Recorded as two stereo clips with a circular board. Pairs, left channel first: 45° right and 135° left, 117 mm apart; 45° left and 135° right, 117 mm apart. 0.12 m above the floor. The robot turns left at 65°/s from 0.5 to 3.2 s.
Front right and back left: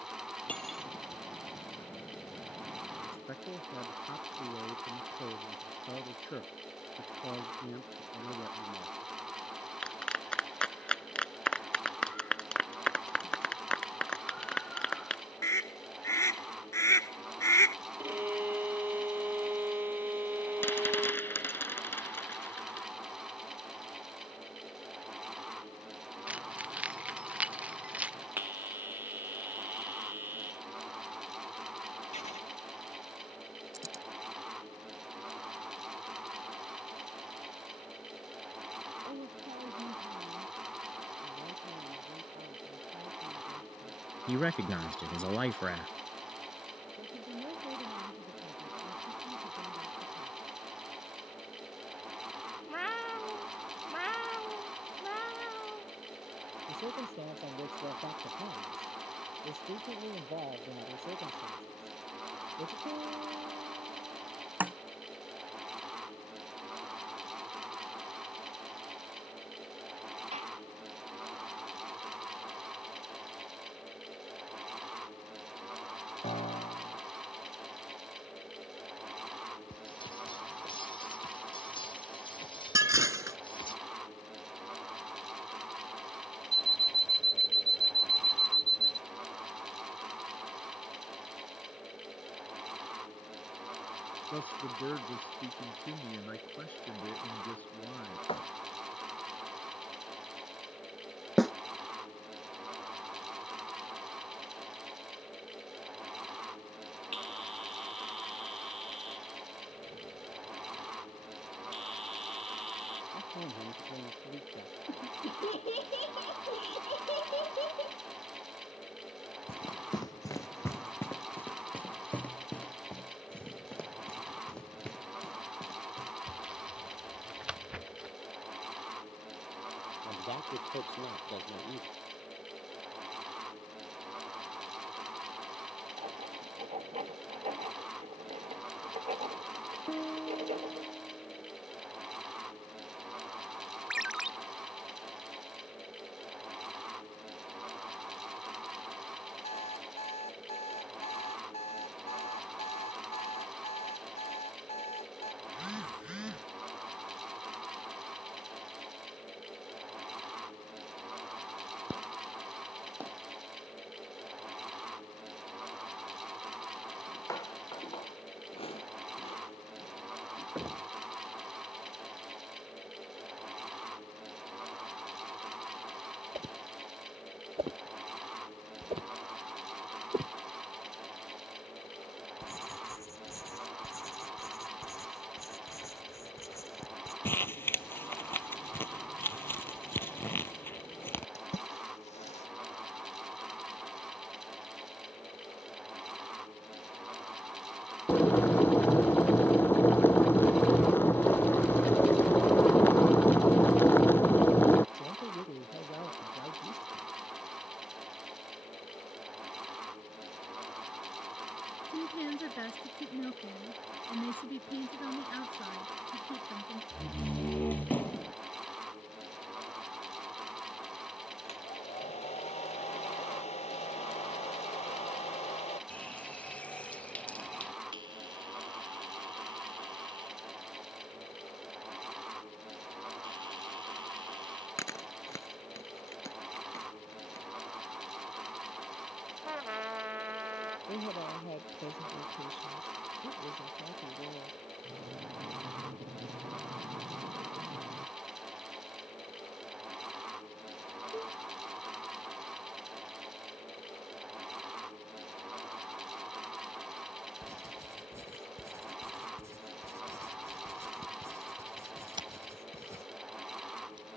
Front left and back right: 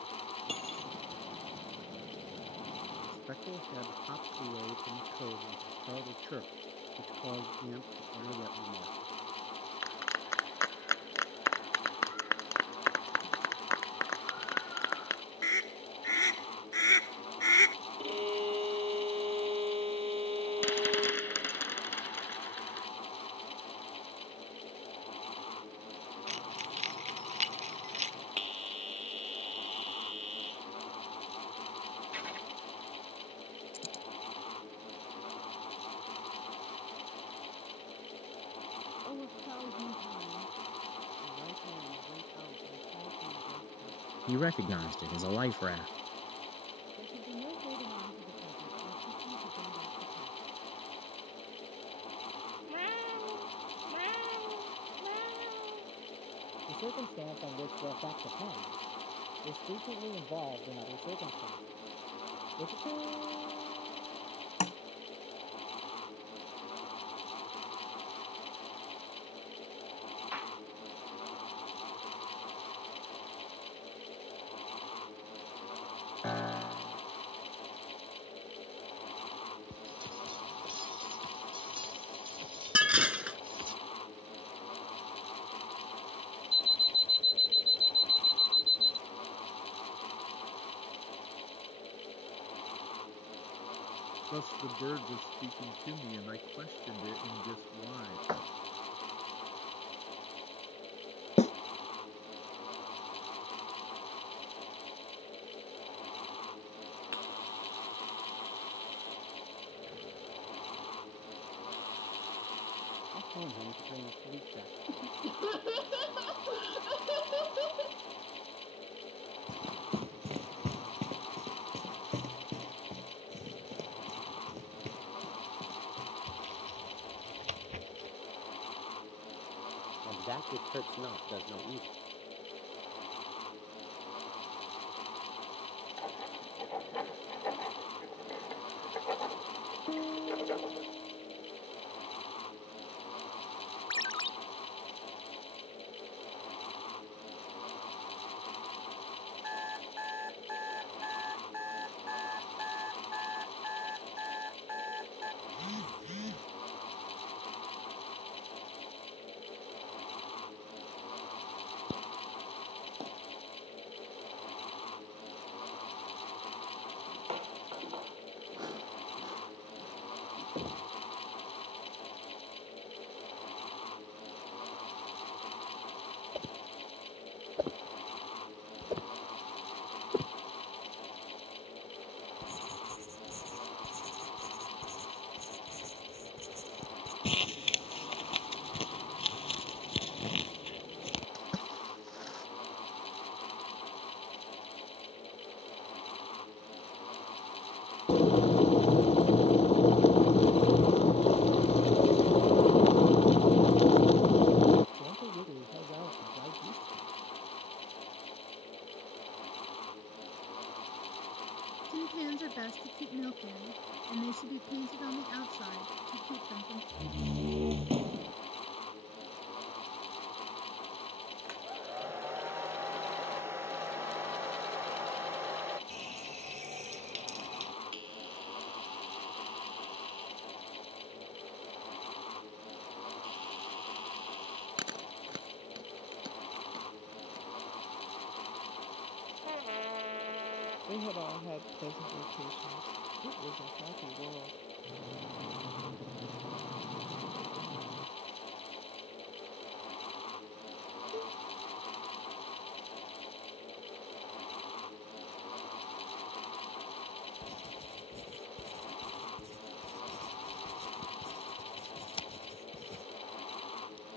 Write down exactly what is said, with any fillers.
Speckle had hopped away from the cove with a startled chirp, which caused Ant to utter that remark. He recognized it as a life raft. There could be no holding on to the present or seeking to bring back the past. The circumstance on which the fact depends is frequently involved in other circumstances. It's a Thus the bird was speaking to me, and I questioned it in this wise. How's home, honey, during your sleep check? And that which hurts not does no evil. Tin pans are best to keep milk in, and they should be painted on the outside to keep them from... They had all had pleasant vacations. It was a happy world.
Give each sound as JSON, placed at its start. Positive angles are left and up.
{"t": 0.5, "sound": "cutlery clinking", "azimuth_deg": -125}
{"t": 3.1, "sound": "a man speaking", "azimuth_deg": -90}
{"t": 9.8, "sound": "a clap", "azimuth_deg": 25}
{"t": 15.4, "sound": "a scream", "azimuth_deg": 5}
{"t": 18.0, "sound": "a violin", "azimuth_deg": -155}
{"t": 20.6, "sound": "a rattle", "azimuth_deg": 0}
{"t": 26.3, "sound": "keys jangling", "azimuth_deg": -145}
{"t": 28.4, "sound": "a bell", "azimuth_deg": -155}
{"t": 32.1, "sound": "writing", "azimuth_deg": -60}
{"t": 33.7, "sound": "a dropped coin", "azimuth_deg": 75}
{"t": 39.0, "sound": "a woman speaking", "azimuth_deg": 115}
{"t": 44.3, "sound": "a man speaking", "azimuth_deg": 30}
{"t": 47.0, "sound": "a woman speaking", "azimuth_deg": -175}
{"t": 52.7, "sound": "a cat meowing", "azimuth_deg": -130}
{"t": 56.7, "sound": "a man speaking", "azimuth_deg": 120}
{"t": 62.9, "sound": "a piano", "azimuth_deg": 110}
{"t": 64.6, "sound": "tapping", "azimuth_deg": 60}
{"t": 70.3, "sound": "a gunshot", "azimuth_deg": 155}
{"t": 76.2, "sound": "a piano", "azimuth_deg": -25}
{"t": 79.7, "sound": "a bell", "azimuth_deg": -90}
{"t": 82.8, "sound": "dishes clattering", "azimuth_deg": 155}
{"t": 86.5, "sound": "an alarm clock", "azimuth_deg": 140}
{"t": 94.3, "sound": "a man speaking", "azimuth_deg": 10}
{"t": 98.3, "sound": "a door slam", "azimuth_deg": -80}
{"t": 101.4, "sound": "a snare drum", "azimuth_deg": 45}
{"t": 107.1, "sound": "a bell", "azimuth_deg": 160}
{"t": 113.1, "sound": "a man speaking", "azimuth_deg": -90}
{"t": 114.9, "sound": "laughter", "azimuth_deg": -50}
{"t": 119.5, "sound": "running footsteps", "azimuth_deg": -80}
{"t": 126.3, "sound": "sawing", "azimuth_deg": -145}
{"t": 130.1, "sound": "a man speaking", "azimuth_deg": -65}
{"t": 136.0, "sound": "writing", "azimuth_deg": 110}
{"t": 139.9, "sound": "a piano", "azimuth_deg": 25}
{"t": 143.9, "sound": "a ringtone", "azimuth_deg": 55}
{"t": 149.4, "sound": "an alarm clock", "azimuth_deg": -65}
{"t": 155.4, "sound": "a phone buzzing", "azimuth_deg": -145}
{"t": 161.9, "sound": "an explosion", "azimuth_deg": -155}
{"t": 166.9, "sound": "footsteps", "azimuth_deg": -125}
{"t": 170.6, "sound": "knocking", "azimuth_deg": -155}
{"t": 176.3, "sound": "a whoosh", "azimuth_deg": 175}
{"t": 182.4, "sound": "writing", "azimuth_deg": -110}
{"t": 187.2, "sound": "crumpling", "azimuth_deg": 25}
{"t": 191.3, "sound": "a splash", "azimuth_deg": -40}
{"t": 198.1, "sound": "boiling", "azimuth_deg": 25}
{"t": 204.9, "sound": "a man speaking", "azimuth_deg": -105}
{"t": 211.9, "sound": "a woman speaking", "azimuth_deg": 15}
{"t": 216.9, "sound": "a door slam", "azimuth_deg": -120}
{"t": 221.4, "sound": "a hair dryer", "azimuth_deg": -65}
{"t": 225.9, "sound": "a running tap", "azimuth_deg": -125}
{"t": 227.9, "sound": "a bell", "azimuth_deg": -175}
{"t": 234.8, "sound": "chewing", "azimuth_deg": -100}
{"t": 239.4, "sound": "a trumpet", "azimuth_deg": -150}
{"t": 240.9, "sound": "a woman speaking", "azimuth_deg": -35}
{"t": 244.8, "sound": "breathing", "azimuth_deg": 135}
{"t": 251.1, "sound": "a cowbell", "azimuth_deg": -125}
{"t": 257.4, "sound": "writing", "azimuth_deg": -160}
{"t": 262.2, "sound": "scissors", "azimuth_deg": 85}